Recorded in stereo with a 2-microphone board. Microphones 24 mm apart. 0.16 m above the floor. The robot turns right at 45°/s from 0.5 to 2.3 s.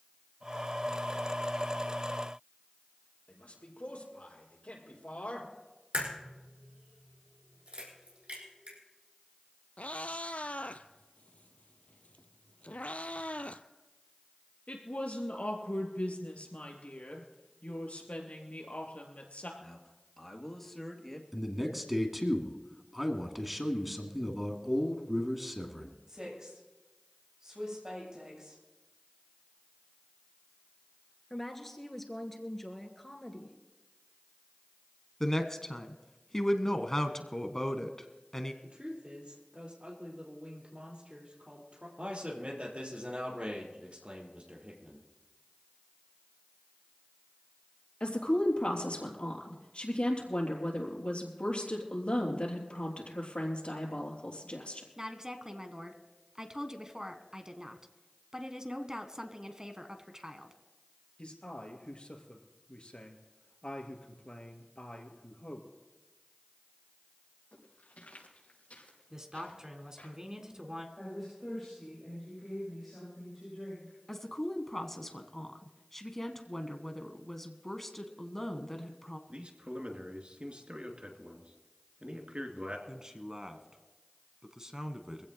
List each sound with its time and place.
3.3 s a man speaking: 65° left (ahead or behind), 4.5 m
5.9 s a crack: 60° right (ahead or behind), 5 m
9.8 s a cat meowing: 75° left (ahead or behind), 0.7 m
14.7 s a woman speaking: 70° left (ahead or behind), 2.5 m
19.6 s a man speaking: 10° left (ahead or behind), 2.5 m
21.3 s a man speaking: 5° right (ahead or behind), 1.7 m
26.1 s a woman speaking: 25° right (ahead or behind), 8 m
31.3 s a woman speaking: 10° left (ahead or behind), 2 m
35.2 s a woman speaking: 15° left (ahead or behind), 1.1 m
38.6 s a woman speaking: 50° right (ahead or behind), 4 m
42.0 s a man speaking: 55° right (ahead or behind), 3.5 m
48.0 s a woman speaking: 50° left (ahead or behind), 3 m
55.0 s a woman speaking: 25° right (ahead or behind), 1.1 m
61.2 s a man speaking: 50° left (ahead or behind), 2.5 m
67.5 s footsteps: 85° left, 5 m; by 70.1 s 70° left (ahead or behind), 5.5 m
69.1 s a man speaking: 25° right (ahead or behind), 2 m
71.0 s a woman speaking: 5° right (ahead or behind), 9 m
74.1 s a woman speaking: 10° left (ahead or behind), 1.1 m
79.3 s a man speaking: 55° right (ahead or behind), 2 m
82.9 s a man speaking: 25° right (ahead or behind), 1.2 m